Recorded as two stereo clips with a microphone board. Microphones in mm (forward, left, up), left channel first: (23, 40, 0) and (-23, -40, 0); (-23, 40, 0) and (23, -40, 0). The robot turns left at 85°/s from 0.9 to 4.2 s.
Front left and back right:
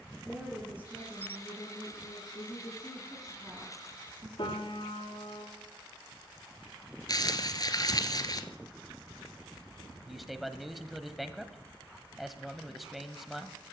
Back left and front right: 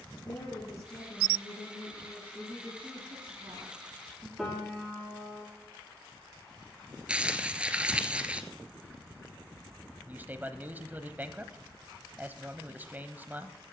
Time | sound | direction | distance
0.2 | a woman speaking | 170° left | 3 m
4.4 | a piano | 25° left | 9 m
7.1 | crumpling | 20° left | 1.3 m
10.1 | a man speaking | 35° right | 0.9 m